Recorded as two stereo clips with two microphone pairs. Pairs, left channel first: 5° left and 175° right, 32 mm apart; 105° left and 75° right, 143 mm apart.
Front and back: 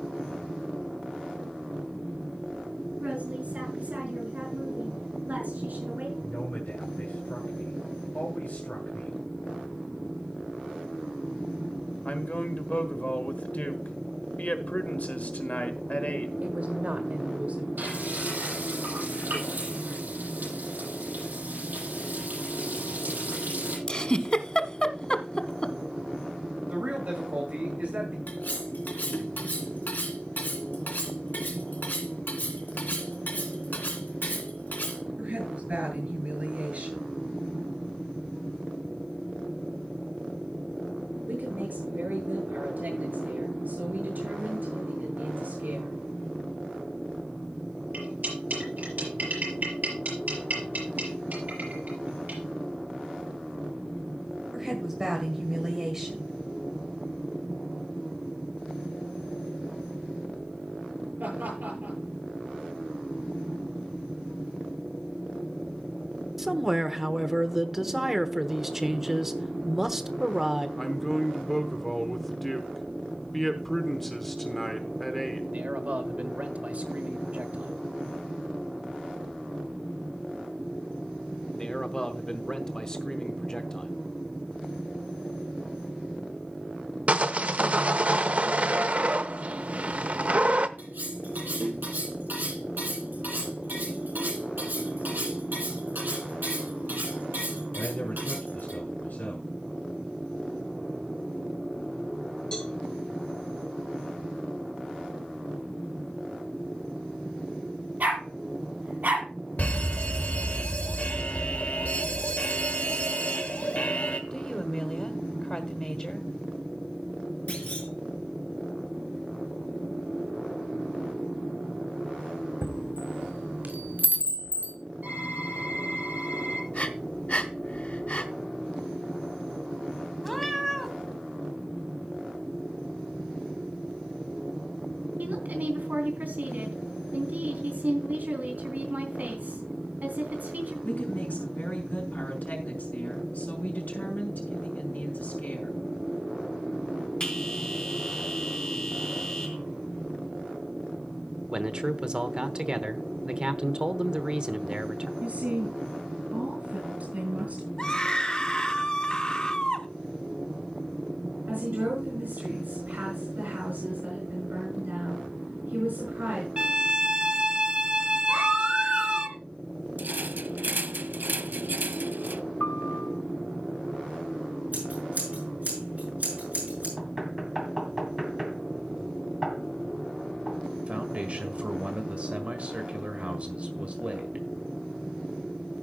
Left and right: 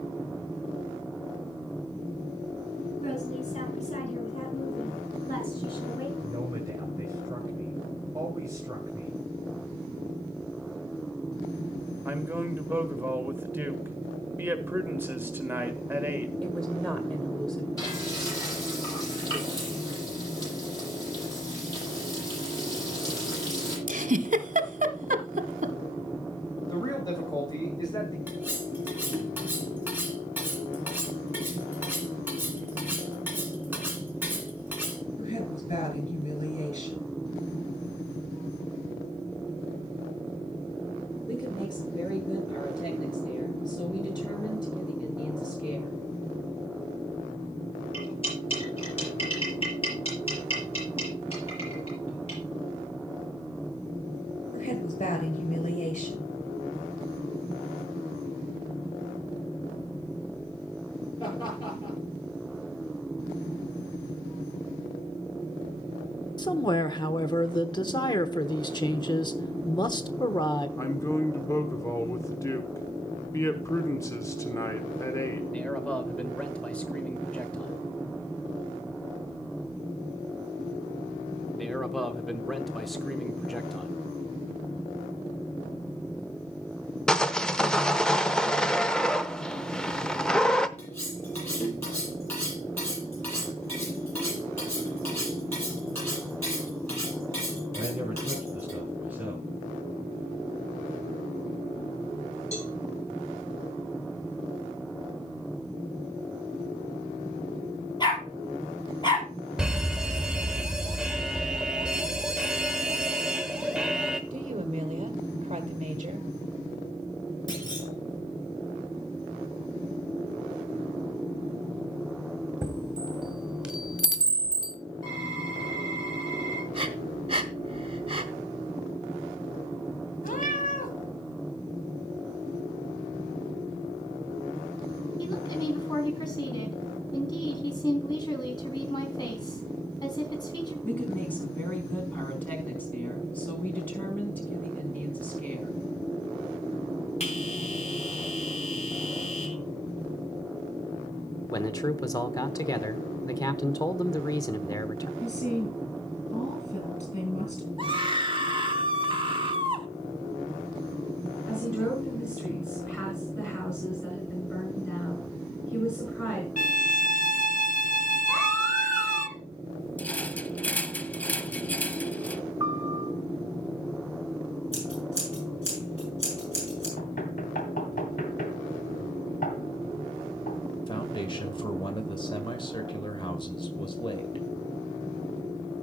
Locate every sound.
3.0 s a woman speaking: 140° left, 6.5 m; by 6.1 s 165° left, 5.5 m
6.2 s a man speaking: 10° right, 2.5 m
12.1 s a man speaking: straight ahead, 1.5 m
16.4 s a woman speaking: 170° right, 2 m
17.8 s frying: 170° left, 9.5 m
23.9 s a giggle: 50° right, 0.9 m
26.7 s a man speaking: 165° left, 2.5 m
28.3 s cutlery clinking: 5° left, 2.5 m
35.2 s a woman speaking: 145° left, 6.5 m
41.3 s a woman speaking: 165° left, 8 m
47.9 s cutlery clinking: 155° left, 6 m
54.5 s a woman speaking: 115° left, 1.9 m
61.2 s laughter: 165° left, 7 m
66.4 s a man speaking: 120° left, 1.0 m
70.8 s a man speaking: 80° left, 1.2 m
75.5 s a man speaking: 175° right, 1.4 m
81.6 s a man speaking: 20° left, 0.8 m
87.1 s sawing: 175° right, 0.7 m
90.8 s cutlery clinking: straight behind, 9 m
97.8 s a man speaking: 5° left, 3.5 m
102.5 s a cowbell: 75° left, 2.5 m
108.0 s a dog barking: 165° left, 5 m
109.6 s an alarm: 10° left, 1.3 m
114.3 s a woman speaking: 40° right, 1.3 m
117.5 s a clunk: 45° left, 2.5 m
122.6 s a chime: 155° right, 1.8 m
125.0 s typing on a keyboard: 170° left, 9.5 m
126.7 s breathing: 25° right, 1.2 m
130.2 s a cat meowing: 90° left, 1.8 m
135.2 s a woman speaking: 165° left, 3 m
140.8 s a woman speaking: 30° left, 5 m
147.2 s a bell: 65° left, 3.5 m
151.5 s a man speaking: 150° left, 0.9 m
155.2 s a woman speaking: 145° left, 7 m
157.8 s a scream: 35° right, 1.2 m
161.5 s a woman speaking: straight behind, 5 m
166.6 s a violin: 130° left, 0.7 m
168.3 s a baby crying: straight behind, 6.5 m
170.0 s a rattle: 175° right, 0.6 m
172.6 s a piano: 10° right, 2 m
174.7 s scissors: 155° left, 6.5 m
177.0 s knocking: 100° left, 2 m
180.9 s a man speaking: 155° left, 1.7 m